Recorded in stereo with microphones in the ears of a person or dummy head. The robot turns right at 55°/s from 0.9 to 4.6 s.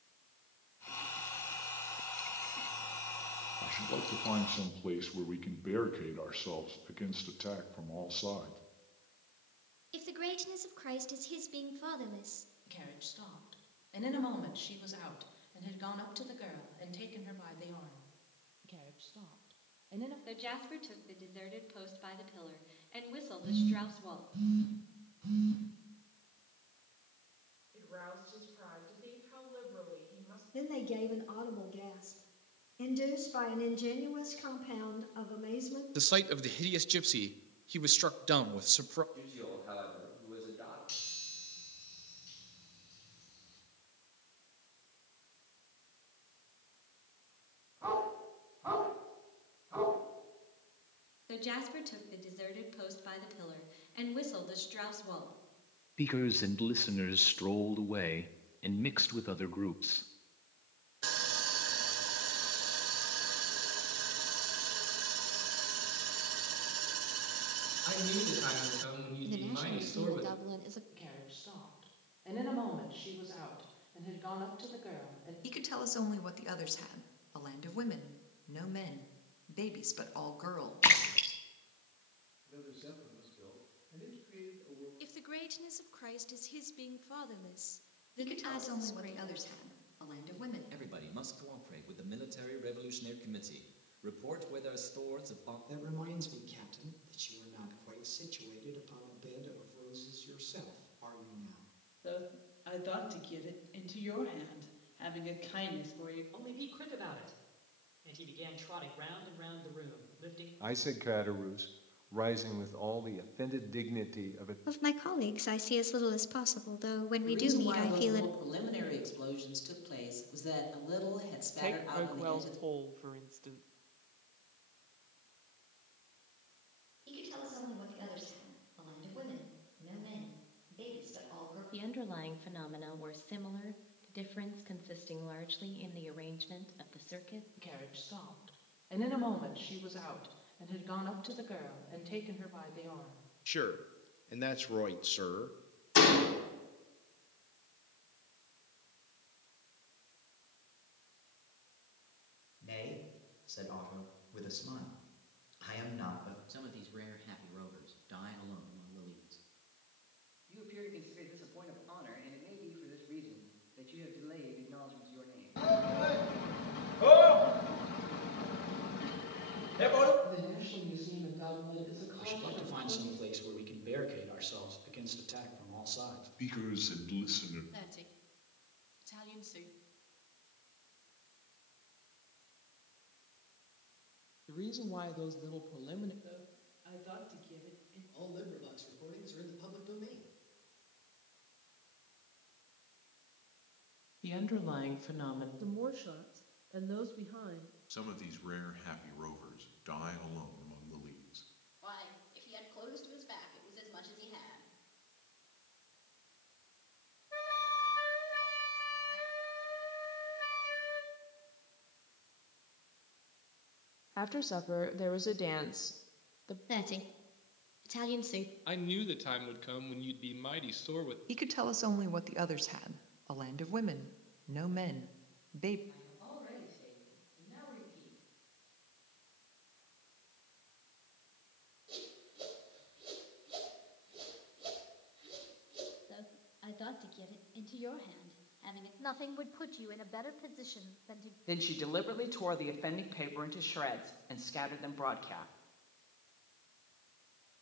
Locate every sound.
3.6 s a man speaking: 120° left, 1.0 m; by 8.6 s 175° left, 1.0 m
9.9 s a woman speaking: 70° right (ahead or behind), 1.2 m
12.7 s a woman speaking: 50° left (ahead or behind), 3 m
18.6 s a woman speaking: 35° right (ahead or behind), 0.8 m
20.3 s a woman speaking: 5° left (ahead or behind), 3 m
23.4 s a phone buzzing: 65° right (ahead or behind), 3.5 m
27.7 s a woman speaking: 15° right (ahead or behind), 7 m
30.5 s a woman speaking: 45° left (ahead or behind), 1.9 m
36.0 s a man speaking: 65° right (ahead or behind), 0.6 m
39.1 s a man speaking: 10° right (ahead or behind), 7 m
40.9 s a chime: 55° left (ahead or behind), 8.5 m
47.8 s a dog barking: 15° right (ahead or behind), 5 m
51.3 s a woman speaking: 70° left (ahead or behind), 2.5 m
56.0 s a man speaking: 10° left (ahead or behind), 0.6 m
61.0 s sawing: 70° right (ahead or behind), 0.5 m
67.8 s a man speaking: 85° right, 5 m
69.2 s a woman speaking: 75° right (ahead or behind), 1.0 m
70.9 s a woman speaking: centre (ahead or behind), 3 m
75.4 s a woman speaking: 85° left, 1.6 m
80.8 s a splash: 15° left (ahead or behind), 1.3 m
82.5 s a man speaking: 10° right (ahead or behind), 5 m
85.0 s a woman speaking: 70° left (ahead or behind), 1.1 m
88.2 s a woman speaking: 65° left (ahead or behind), 2.5 m
90.7 s a man speaking: 60° right (ahead or behind), 1.5 m
95.7 s a man speaking: 45° right (ahead or behind), 4 m
102.0 s a woman speaking: 35° left (ahead or behind), 3 m
106.3 s a man speaking: 20° right (ahead or behind), 3.5 m
110.6 s a man speaking: 15° right (ahead or behind), 0.8 m
114.7 s a woman speaking: 45° left (ahead or behind), 0.9 m
117.3 s a woman speaking: 90° left, 3.5 m
121.6 s a woman speaking: 40° right (ahead or behind), 0.6 m
127.1 s a woman speaking: 30° right (ahead or behind), 6 m
131.7 s a woman speaking: 10° left (ahead or behind), 1.6 m
137.6 s a woman speaking: 5° left (ahead or behind), 2 m
143.5 s a man speaking: 40° left (ahead or behind), 0.9 m
145.9 s a door slam: 75° left (ahead or behind), 3 m
152.6 s a man speaking: 65° left (ahead or behind), 5.5 m
156.5 s a man speaking: 70° right (ahead or behind), 1.6 m
160.5 s a man speaking: 15° right (ahead or behind), 3.5 m
165.6 s a shout: 50° left (ahead or behind), 1.5 m
170.2 s a woman speaking: 15° right (ahead or behind), 8.5 m
172.2 s a man speaking: 55° right (ahead or behind), 3.5 m
176.4 s a man speaking: 50° left (ahead or behind), 2 m
177.7 s a woman speaking: 55° left (ahead or behind), 2 m
184.5 s a woman speaking: 20° left (ahead or behind), 1.1 m
186.2 s a woman speaking: 45° right (ahead or behind), 4.5 m
188.1 s a man speaking: 45° left (ahead or behind), 5.5 m
194.2 s a woman speaking: 75° left (ahead or behind), 1.5 m
195.6 s a woman speaking: 70° right (ahead or behind), 0.7 m
197.9 s a man speaking: 75° left (ahead or behind), 1.6 m
201.8 s a man speaking: 20° left (ahead or behind), 3.5 m
207.3 s a flute: 20° left (ahead or behind), 1.9 m
214.2 s a woman speaking: 20° left (ahead or behind), 0.7 m
216.7 s a woman speaking: 45° left (ahead or behind), 0.8 m
218.7 s a man speaking: 35° left (ahead or behind), 0.9 m
221.3 s a woman speaking: 40° right (ahead or behind), 0.7 m
225.9 s a man speaking: 30° left (ahead or behind), 7 m
231.9 s a whoosh: 30° right (ahead or behind), 5 m
236.1 s a woman speaking: 25° left (ahead or behind), 1.7 m
239.0 s a woman speaking: 20° left (ahead or behind), 0.8 m
241.5 s a woman speaking: 15° left (ahead or behind), 1.3 m